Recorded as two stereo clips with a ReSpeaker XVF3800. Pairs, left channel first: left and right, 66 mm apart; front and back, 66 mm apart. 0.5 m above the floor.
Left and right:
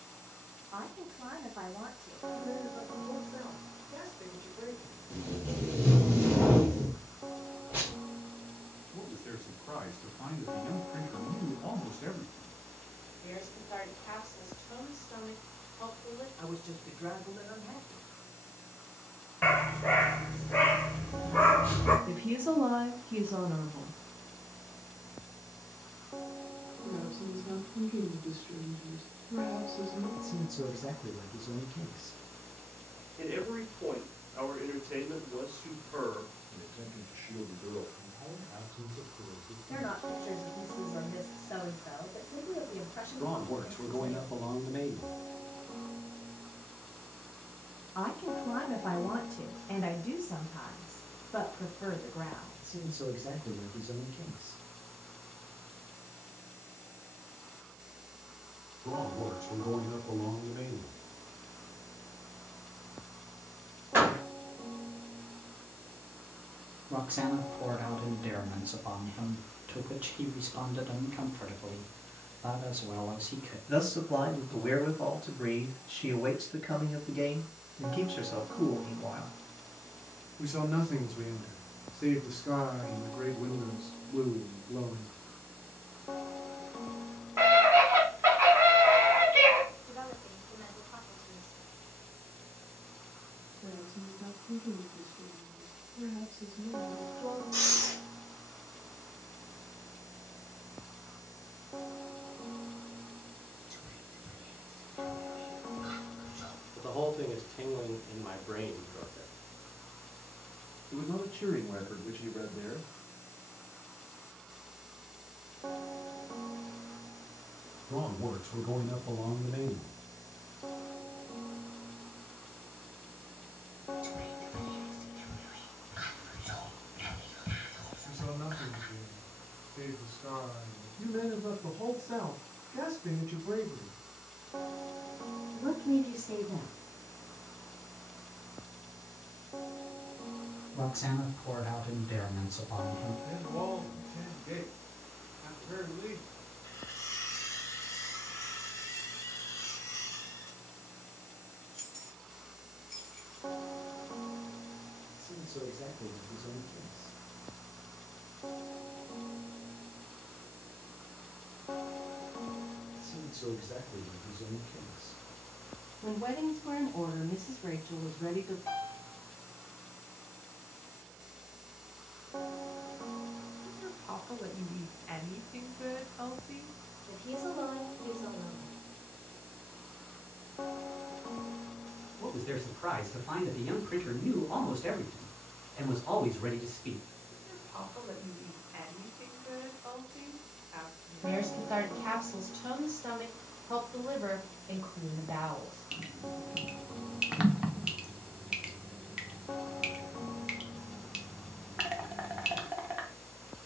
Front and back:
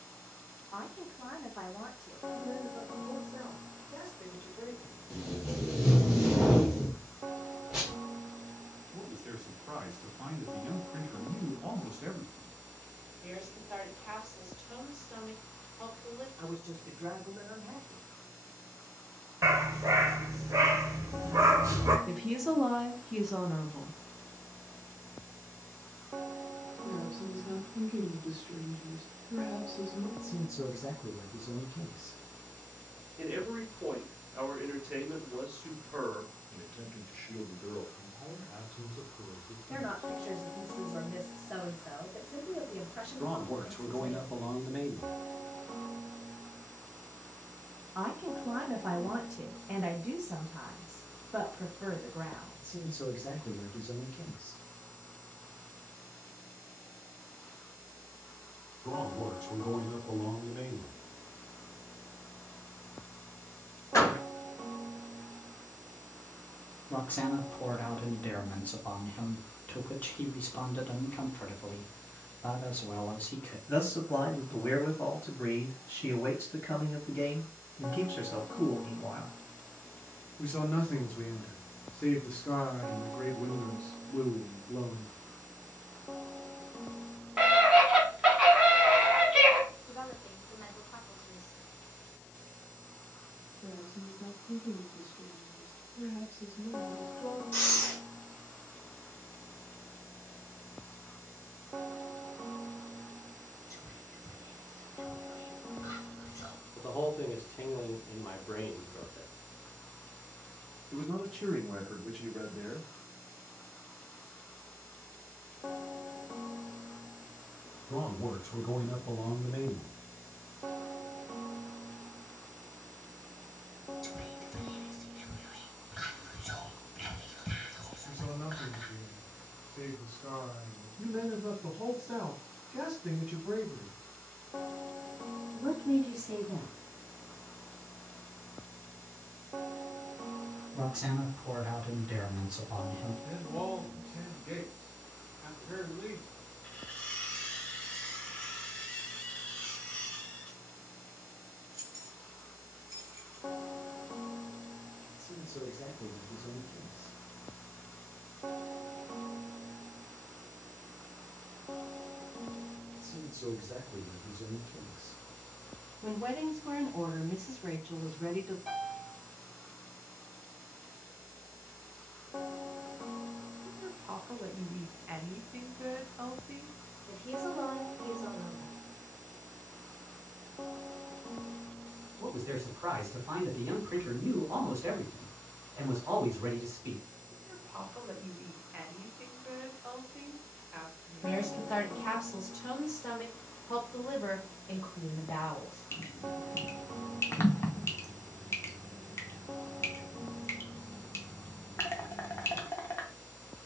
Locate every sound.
0.7 s a woman speaking: 85° right, 0.9 m
2.3 s a man speaking: 65° right, 1.9 m
5.1 s tape being pulled: 105° right, 1.3 m
8.9 s a man speaking: 120° left, 0.9 m
13.2 s a woman speaking: 100° left, 1.2 m
16.4 s a man speaking: 170° right, 1.1 m
19.4 s a dog barking: 155° left, 0.6 m
22.1 s a woman speaking: 95° right, 0.7 m
26.9 s a woman speaking: 50° right, 1.5 m
30.2 s a man speaking: 5° left, 1.2 m
33.2 s a man speaking: 130° right, 1.1 m
36.5 s a man speaking: 75° right, 1.2 m
38.0 s a man speaking: 95° right, 0.9 m
39.7 s a woman speaking: 80° left, 0.8 m
43.2 s a man speaking: 95° left, 0.8 m
48.0 s a woman speaking: 125° left, 0.7 m
52.6 s a man speaking: 45° right, 0.8 m
58.8 s a man speaking: 55° right, 1.7 m
63.9 s a door slam: 35° right, 1.2 m
66.9 s a man speaking: 45° right, 0.8 m
73.7 s a man speaking: 5° left, 1.5 m
80.4 s a man speaking: 15° right, 0.8 m
87.4 s a scream: 105° right, 1.4 m
89.9 s a woman speaking: 25° right, 1.8 m
93.6 s a woman speaking: 50° right, 1.0 m
97.5 s breathing: 60° right, 1.6 m
103.7 s whispering: 10° right, 1.6 m
106.8 s a man speaking: 5° left, 0.8 m
110.9 s a man speaking: 90° left, 0.8 m
117.9 s a man speaking: 35° right, 2.0 m
124.0 s whispering: 85° right, 0.8 m
128.1 s a man speaking: 25° left, 1.3 m
131.0 s a man speaking: 100° right, 1.3 m
135.5 s a woman speaking: 90° right, 1.5 m
140.7 s a man speaking: 105° left, 1.4 m
143.2 s a man speaking: 75° right, 1.5 m
146.6 s cutlery clinking: 65° left, 0.6 m
151.7 s keys jangling: 175° left, 1.1 m
155.1 s a man speaking: 20° right, 1.0 m
162.9 s a man speaking: 170° right, 1.2 m
166.0 s a woman speaking: 90° left, 1.0 m
168.7 s a piano: 85° left, 1.3 m
173.7 s a woman speaking: straight behind, 0.7 m
177.1 s a woman speaking: 70° right, 1.4 m
182.2 s a man speaking: 160° left, 1.4 m
187.3 s a woman speaking: 115° right, 1.0 m
191.2 s a woman speaking: 35° right, 1.9 m
195.9 s dripping: 15° right, 0.5 m
201.8 s dishes clattering: 35° right, 0.7 m